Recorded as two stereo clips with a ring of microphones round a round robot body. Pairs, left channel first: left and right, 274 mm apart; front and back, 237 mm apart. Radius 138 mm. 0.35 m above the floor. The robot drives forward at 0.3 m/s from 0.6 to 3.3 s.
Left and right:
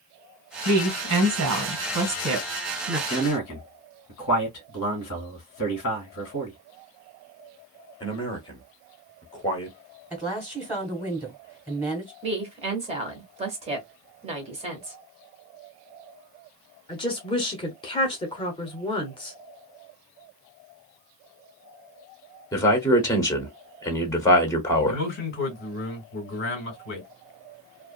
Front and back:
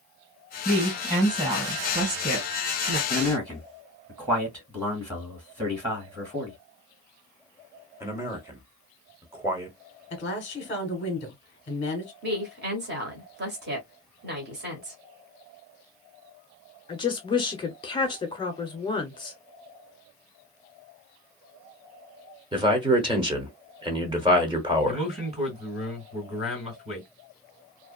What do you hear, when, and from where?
0.7 s a woman speaking: 100° right, 1.6 m; by 3.0 s 125° right, 1.8 m
3.1 s a man speaking: 110° left, 1.4 m; by 6.6 s 115° left, 1.4 m
8.0 s a man speaking: 125° left, 1.1 m
10.1 s a woman speaking: 10° right, 0.9 m
12.2 s a woman speaking: 150° right, 1.1 m
16.9 s a woman speaking: 40° left, 1.0 m
22.5 s a man speaking: 150° left, 1.0 m
24.9 s a man speaking: 125° left, 2 m